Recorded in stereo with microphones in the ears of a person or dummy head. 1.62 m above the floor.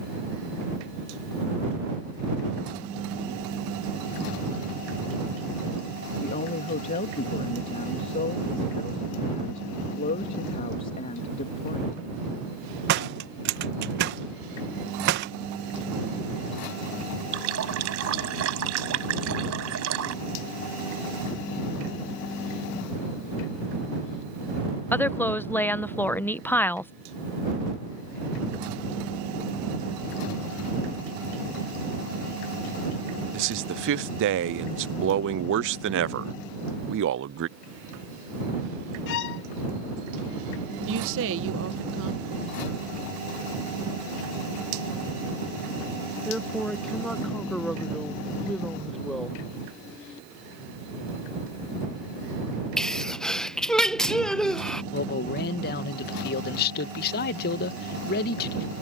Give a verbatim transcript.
The only hotel people in the town sold his house and closed his house and departed. Other clothes lay on the floor in neat piles. This is the fifth day and it's blowing worse than ever. We all agree. You say you often come. Therefore I cannot conquer Ruggerville. Live on as well. Lobo ran down into the field and stood beside Tilda, ready to...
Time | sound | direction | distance
6.2 | a woman speaking | 40° left (ahead or behind) | ?
12.9 | a door slam | 55° right (ahead or behind) | ?
17.3 | a running tap | 75° right (ahead or behind) | ?
24.9 | a woman speaking | 10° left (ahead or behind) | ?
33.3 | a man speaking | 60° right (ahead or behind) | ?
39.1 | a violin | 60° left (ahead or behind) | ?
40.9 | a woman speaking | 75° right (ahead or behind) | ?
46.2 | a man speaking | 5° left (ahead or behind) | ?
52.8 | a sneeze | centre (ahead or behind) | ?
54.9 | a man speaking | 55° left (ahead or behind) | ?